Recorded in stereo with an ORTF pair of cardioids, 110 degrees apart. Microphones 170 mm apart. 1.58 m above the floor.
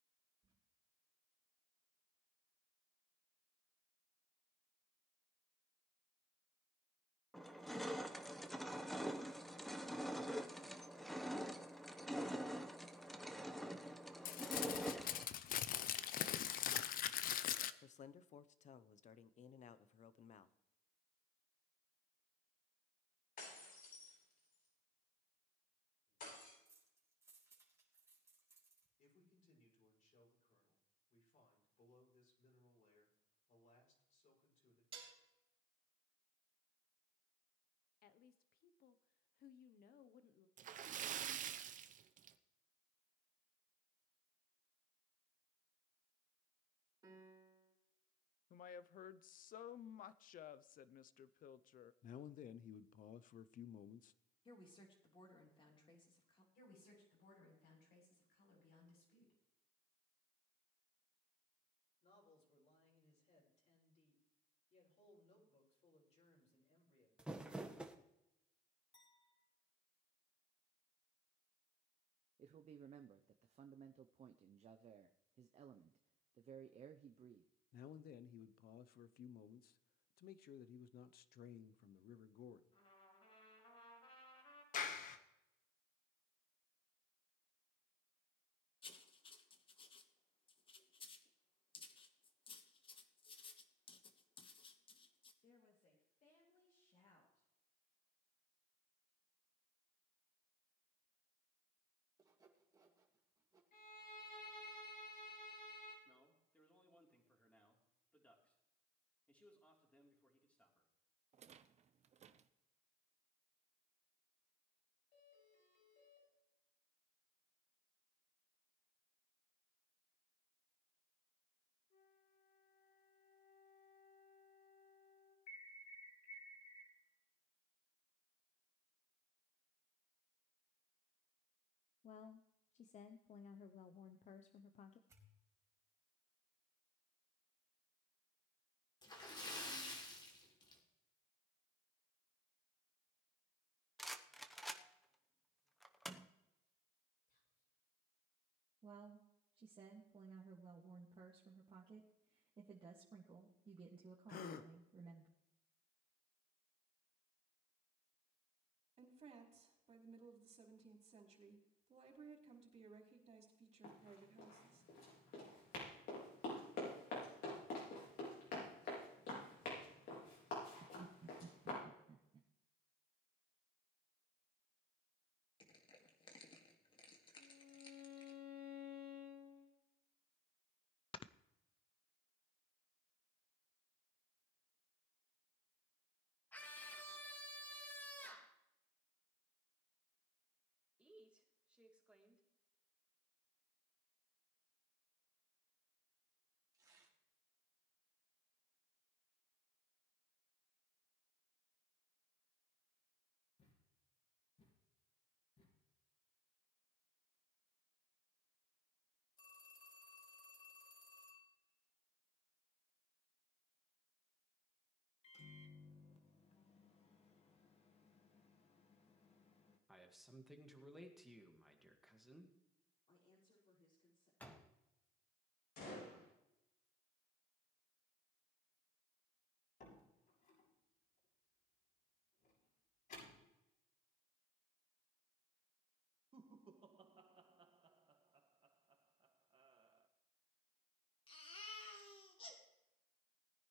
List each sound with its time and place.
0.4 s a squeak: 30° right, 4 m
7.3 s crushing: straight ahead, 1.1 m
14.2 s crumpling: 60° left, 0.6 m
17.8 s a man speaking: 45° left, 0.8 m
23.4 s breaking glass: 60° left, 8 m
26.6 s keys jangling: 15° right, 3 m
29.0 s a man speaking: 50° left, 6 m
34.9 s dishes clattering: 35° right, 3 m
38.0 s a woman speaking: 60° left, 0.9 m
40.6 s a splash: 50° right, 0.8 m
47.0 s a piano: 25° right, 4.5 m
48.5 s a woman speaking: 55° left, 0.6 m
52.0 s a man speaking: 50° left, 0.6 m
54.5 s a woman speaking: 30° left, 3.5 m
56.5 s a woman speaking: 70° left, 8 m
62.0 s a man speaking: 40° left, 5 m
67.2 s crumpling: 5° right, 1.3 m
68.9 s a clink: 30° left, 5 m
72.4 s a man speaking: 40° right, 0.6 m
77.7 s a man speaking: 65° left, 0.8 m
82.7 s a trumpet: 35° left, 5.5 m
84.7 s a clap: 55° left, 1.3 m
88.8 s writing: 30° left, 1.2 m
95.4 s a woman speaking: 50° left, 3 m
102.2 s sawing: 20° right, 2 m
103.7 s a violin: 60° left, 5 m
106.0 s a man speaking: 10° left, 3.5 m
111.3 s a rattle: 45° right, 0.8 m
115.1 s a doorbell: 65° left, 7 m
121.9 s a flute: 50° left, 1.8 m
125.5 s an alarm: 55° left, 6 m
132.0 s a woman speaking: 45° left, 0.7 m
135.1 s a pop: 20° right, 4.5 m
139.0 s a splash: 25° left, 2.5 m
144.0 s a rattle: straight ahead, 1.0 m
147.3 s whispering: 60° left, 8 m
148.8 s a woman speaking: 30° right, 2.0 m
154.3 s a gasp: 60° left, 1.1 m
159.0 s a woman speaking: 40° right, 4.5 m
163.8 s running footsteps: 70° left, 6 m
170.8 s laughter: 25° right, 0.8 m
175.6 s crushing: 30° left, 2 m
177.4 s a violin: 60° left, 8 m
181.1 s snoring: 30° left, 0.5 m
186.5 s a scream: 10° left, 2.5 m
191.0 s a woman speaking: 5° right, 3 m
196.7 s tearing paper: 20° right, 2.5 m
203.6 s a thud: 40° left, 5 m
209.4 s a phone ringing: 30° left, 5 m
215.2 s a microwave: 35° left, 1.6 m
219.9 s a man speaking: straight ahead, 1.9 m
223.1 s a woman speaking: 45° left, 5 m
224.4 s a door slam: 10° left, 1.7 m
225.8 s a gunshot: 65° left, 8.5 m
229.8 s a door slam: 55° left, 7.5 m
236.3 s laughter: 30° right, 1.8 m
241.3 s a baby crying: 35° left, 2.5 m